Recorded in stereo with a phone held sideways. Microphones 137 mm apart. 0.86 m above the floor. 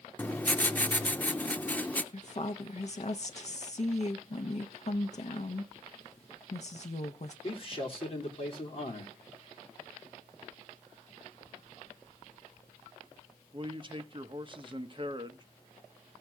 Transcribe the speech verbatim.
Your father has asked to see you when you come down, Missus Yule whispered. Beef shall sit in the place of honor. Will you take your horses and carriage?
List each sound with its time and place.
0.2 s writing: 10° left (ahead or behind), 0.5 m
2.1 s a woman speaking: 50° left (ahead or behind), 0.7 m
7.4 s a man speaking: 40° left (ahead or behind), 2.5 m
13.5 s a man speaking: 35° right (ahead or behind), 0.9 m